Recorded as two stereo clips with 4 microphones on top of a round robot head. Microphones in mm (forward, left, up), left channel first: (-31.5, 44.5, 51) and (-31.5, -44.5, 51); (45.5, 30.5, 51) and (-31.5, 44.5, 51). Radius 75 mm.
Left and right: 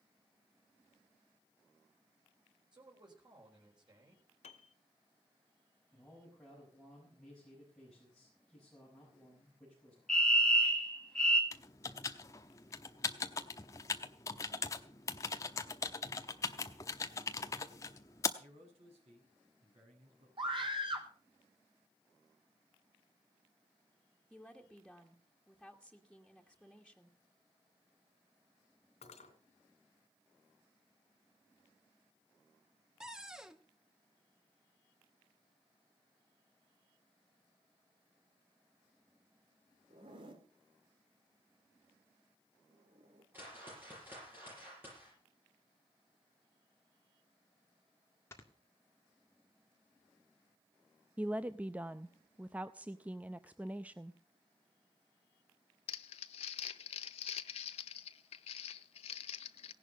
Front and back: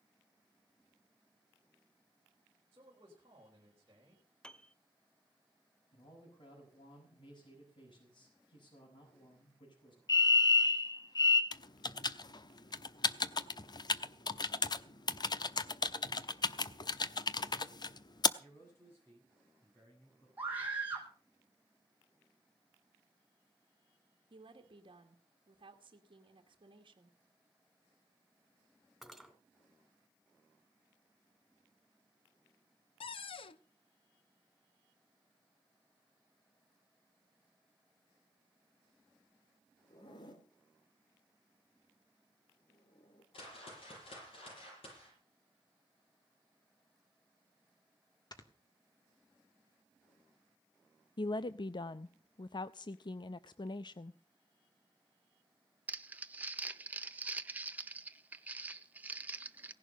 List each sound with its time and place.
2.7 s a man speaking: 130° right, 4 m
4.4 s a piano: 70° left, 0.9 m
5.9 s a man speaking: straight ahead, 6 m
10.1 s a fire alarm: 10° left, 2.5 m
11.5 s typing on a keyboard: 25° left, 0.8 m
18.4 s a man speaking: 80° right, 7 m
20.4 s a scream: 120° right, 4 m
24.3 s a woman speaking: 175° right, 1.7 m
29.0 s cutlery clinking: 80° left, 3 m
33.0 s a cupboard door: 5° right, 0.8 m
39.9 s a zipper: 50° right, 2 m
43.3 s a whoosh: 15° right, 8 m
48.3 s snoring: 25° left, 1.9 m
51.2 s a woman speaking: 15° right, 0.5 m
55.9 s crumpling: 100° left, 0.7 m